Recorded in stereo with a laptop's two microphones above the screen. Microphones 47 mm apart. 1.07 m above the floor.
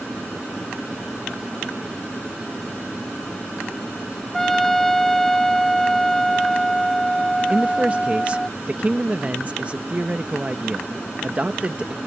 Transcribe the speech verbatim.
In the first case, the kingdom of ends is a theoretical idea, adopted to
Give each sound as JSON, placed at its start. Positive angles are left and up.
{"t": 4.3, "sound": "a trumpet", "side_deg": 5}
{"t": 7.5, "sound": "a man speaking", "side_deg": -30}